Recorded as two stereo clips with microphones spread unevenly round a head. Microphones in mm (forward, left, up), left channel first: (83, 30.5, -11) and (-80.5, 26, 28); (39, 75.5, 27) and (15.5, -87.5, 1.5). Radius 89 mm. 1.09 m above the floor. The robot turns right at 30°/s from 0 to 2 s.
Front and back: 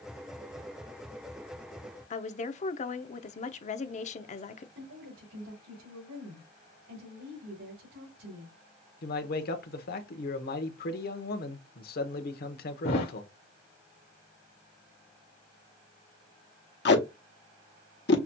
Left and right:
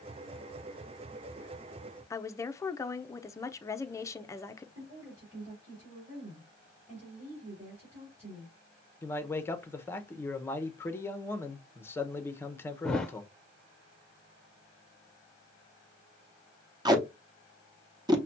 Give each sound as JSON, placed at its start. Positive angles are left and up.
{"t": 2.1, "sound": "a woman speaking", "azimuth_deg": 5, "distance_m": 0.5}
{"t": 4.8, "sound": "a woman speaking", "azimuth_deg": -175, "distance_m": 2.5}
{"t": 9.0, "sound": "a man speaking", "azimuth_deg": 0, "distance_m": 0.8}
{"t": 12.8, "sound": "a thud", "azimuth_deg": 10, "distance_m": 0.9}
{"t": 16.9, "sound": "tape being pulled", "azimuth_deg": -30, "distance_m": 0.8}